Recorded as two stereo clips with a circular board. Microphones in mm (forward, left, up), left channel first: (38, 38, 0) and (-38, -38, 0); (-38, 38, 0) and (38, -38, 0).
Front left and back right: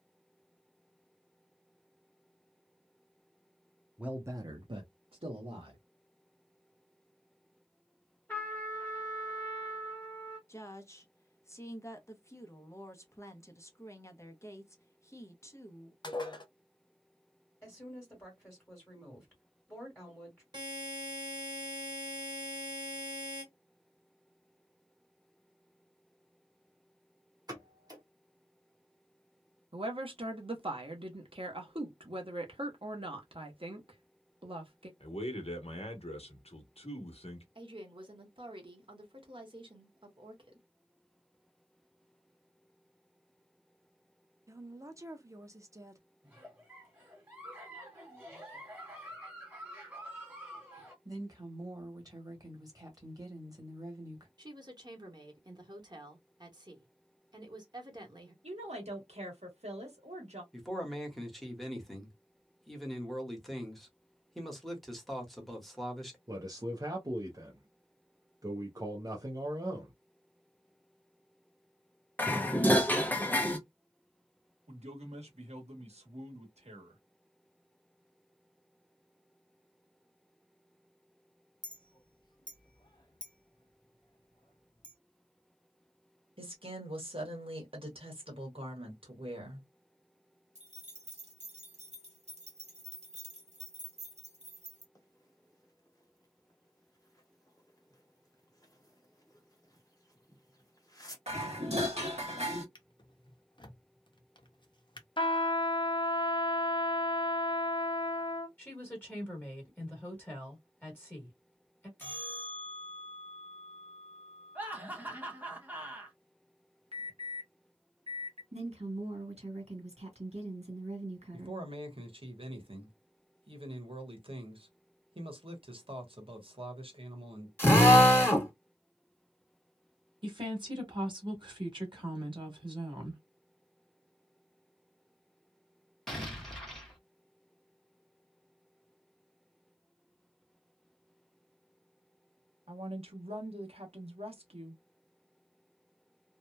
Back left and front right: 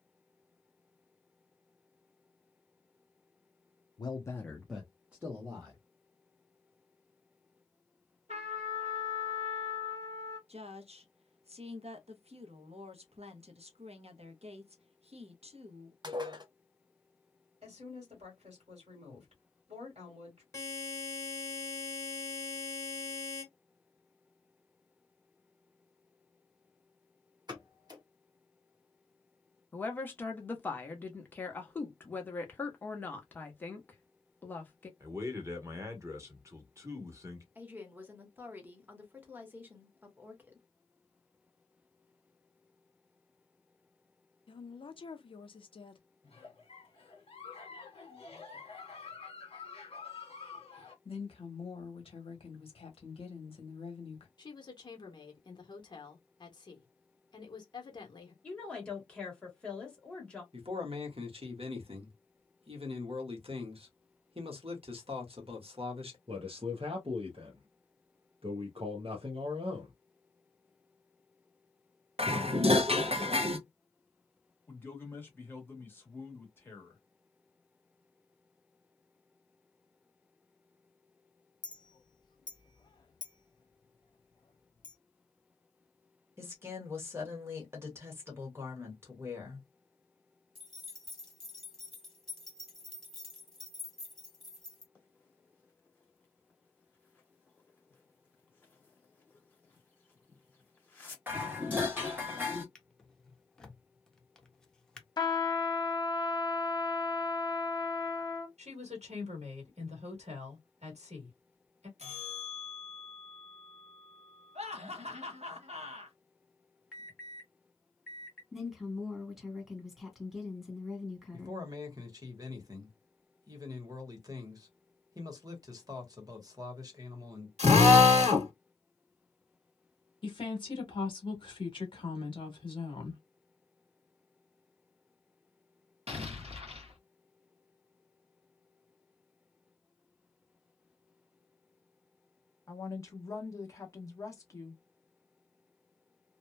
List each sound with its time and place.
4.0 s a man speaking: 145° left, 0.5 m; by 5.8 s 105° right, 1.2 m
8.3 s a trumpet: 30° right, 1.1 m
10.5 s a woman speaking: 20° right, 0.7 m
16.0 s dishes clattering: straight ahead, 0.6 m
17.6 s a woman speaking: 25° right, 1.4 m
20.5 s a buzzer: 170° right, 1.2 m
27.5 s a pop: 90° right, 1.0 m
29.7 s a woman speaking: 155° right, 0.8 m
35.0 s a man speaking: 20° left, 1.0 m
37.5 s a woman speaking: 115° right, 1.0 m
44.5 s a woman speaking: 165° left, 0.6 m
46.2 s a giggle: 155° left, 1.2 m
51.0 s a woman speaking: 170° left, 1.2 m
54.4 s a woman speaking: straight behind, 1.0 m
58.4 s a woman speaking: 145° right, 1.2 m
60.5 s a man speaking: 45° right, 1.0 m
66.3 s a man speaking: 80° right, 0.6 m
72.2 s dishes clattering: 30° right, 0.6 m
74.7 s a man speaking: 155° right, 1.1 m
81.6 s a clink: 90° left, 0.7 m
86.4 s a woman speaking: 110° right, 1.1 m
90.5 s keys jangling: 135° right, 1.5 m
95.0 s a bird: 75° left, 0.8 m
101.3 s dishes clattering: 120° right, 1.3 m
102.8 s a drawer: 55° left, 0.6 m
105.2 s a trumpet: 85° left, 0.7 m
108.6 s a woman speaking: 30° right, 1.3 m
112.0 s a bell: 30° right, 1.2 m
114.5 s laughter: 60° right, 1.2 m
116.9 s an alarm: 135° right, 1.7 m
118.5 s a woman speaking: 130° right, 1.7 m
121.3 s a man speaking: 100° right, 1.0 m
127.6 s a drill: 25° right, 1.3 m
130.2 s a woman speaking: straight behind, 1.2 m
136.1 s an explosion: 40° right, 0.9 m
142.7 s a woman speaking: 165° right, 0.9 m